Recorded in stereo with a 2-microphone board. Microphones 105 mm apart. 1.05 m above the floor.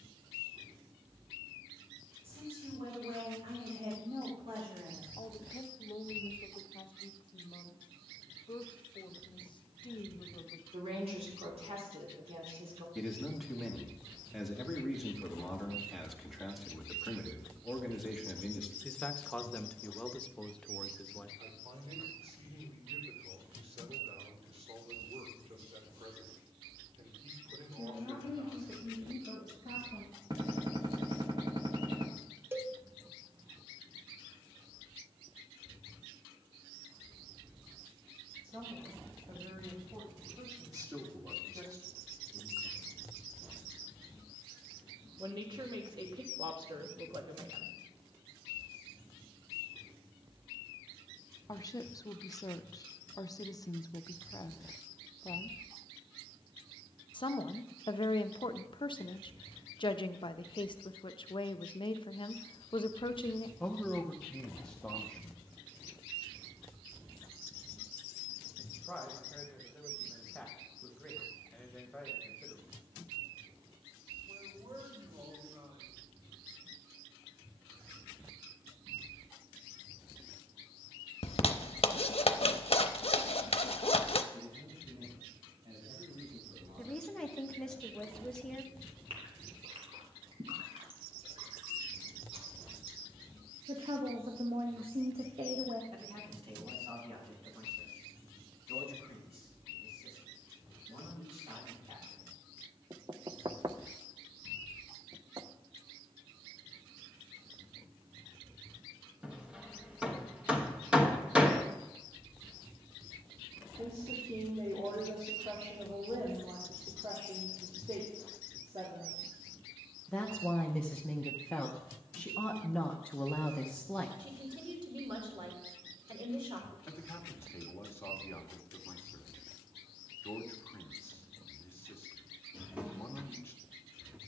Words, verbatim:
Since you went away, I have had no pleasure in it. I'll detest the loneliness of the past weeks and months. Burst forth in a steam of overture. The Rangers protested against his... It is none too many, has every reason for the modern, as contrasted with the primitive, organization of industry. These facts caused them to be well disposed towards his wife. I find it exceedingly difficult to settle down to solid work just at present, and keep putting off the task. Someone, a very important person, still just when nature makes a pink lobster look like a man. Our ships will be searched. Our citizens will be pressed. Then, someone, a very important personage, judging by the haste with which way was made for him, was approaching. Hunger overcame astonishment. Pride prepared for the illegitimate attack with great and his anxiety considerable. Where were you all the time? The reason I think Mister Woods was here, the troubles of the morning seemed to fade away. At the captain's table, I saw the object of my search. George Prince and his sister, one on each side of the captain. Constantine may order the suppression of a limb like the suppression of a state, et cetera. That's why Missus Mingott felt she ought not to allow this slight. She continued to be much liked, and in the shop... At the captain's table, I saw the object of my search. George Prince and his sister, one on each...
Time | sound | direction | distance
2.2 | a woman speaking | 80° right | 6 m
5.2 | a woman speaking | 50° left (ahead or behind) | 1.1 m
10.7 | a woman speaking | 80° right | 4 m
12.9 | a man speaking | centre (ahead or behind) | 2 m
18.8 | a man speaking | 10° left (ahead or behind) | 0.8 m
21.4 | a man speaking | 80° right | 3 m
27.8 | a woman speaking | 50° right (ahead or behind) | 6 m
30.3 | a gunshot | 40° right (ahead or behind) | 1.1 m
32.5 | a cowbell | 20° right (ahead or behind) | 0.8 m
38.4 | a woman speaking | 70° right (ahead or behind) | 5 m
40.6 | a man speaking | 35° right (ahead or behind) | 2.5 m
45.2 | a woman speaking | 50° right (ahead or behind) | 1.7 m
51.5 | a woman speaking | 35° left (ahead or behind) | 0.6 m
57.1 | a woman speaking | 50° left (ahead or behind) | 0.7 m
63.6 | a man speaking | 5° left (ahead or behind) | 0.8 m
68.6 | a man speaking | 5° right (ahead or behind) | 1.5 m
74.3 | a man speaking | 55° right (ahead or behind) | 4 m
81.2 | a zipper | 75° left (ahead or behind) | 0.7 m
84.3 | a man speaking | 55° right (ahead or behind) | 7 m
86.8 | a woman speaking | 5° left (ahead or behind) | 1.3 m
89.1 | a gasp | 70° right (ahead or behind) | 2.5 m
93.7 | a woman speaking | 65° right (ahead or behind) | 1.2 m
95.9 | a man speaking | 70° right (ahead or behind) | 6 m
102.9 | knocking | 45° right (ahead or behind) | 0.6 m
109.2 | hammering | 10° right (ahead or behind) | 1.2 m
113.8 | a woman speaking | 70° right (ahead or behind) | 3 m
120.1 | a woman speaking | 10° left (ahead or behind) | 0.8 m
124.2 | a woman speaking | 50° right (ahead or behind) | 3.5 m
126.9 | a man speaking | 25° left (ahead or behind) | 1.6 m
132.5 | a drawer | 15° right (ahead or behind) | 0.9 m